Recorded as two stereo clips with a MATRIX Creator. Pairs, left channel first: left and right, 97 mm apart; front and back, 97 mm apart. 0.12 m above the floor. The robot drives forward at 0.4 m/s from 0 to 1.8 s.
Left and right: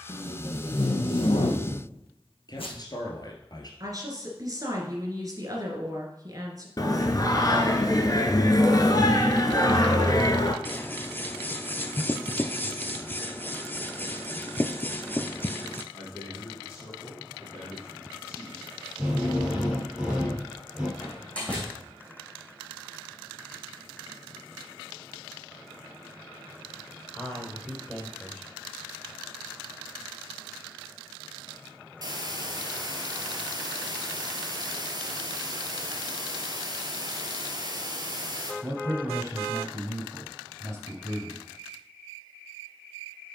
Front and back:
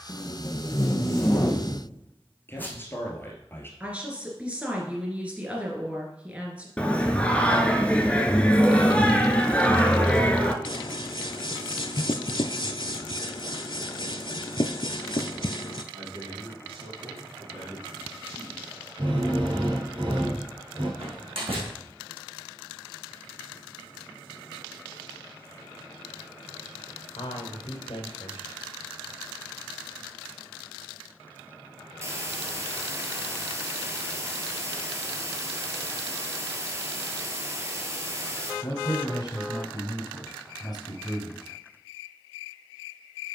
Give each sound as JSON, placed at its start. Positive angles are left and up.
{"t": 0.1, "sound": "tape being pulled", "azimuth_deg": 50, "distance_m": 1.8}
{"t": 2.5, "sound": "a man speaking", "azimuth_deg": 60, "distance_m": 2.0}
{"t": 3.8, "sound": "a woman speaking", "azimuth_deg": -110, "distance_m": 2.0}
{"t": 6.8, "sound": "singing", "azimuth_deg": 70, "distance_m": 0.8}
{"t": 10.7, "sound": "scissors", "azimuth_deg": 20, "distance_m": 0.6}
{"t": 15.9, "sound": "a man speaking", "azimuth_deg": 160, "distance_m": 4.0}
{"t": 19.0, "sound": "a drill", "azimuth_deg": -175, "distance_m": 3.5}
{"t": 21.0, "sound": "a door slam", "azimuth_deg": 165, "distance_m": 4.0}
{"t": 27.1, "sound": "a man speaking", "azimuth_deg": 5, "distance_m": 3.0}
{"t": 32.0, "sound": "a hiss", "azimuth_deg": -125, "distance_m": 1.5}
{"t": 38.6, "sound": "a man speaking", "azimuth_deg": -35, "distance_m": 3.0}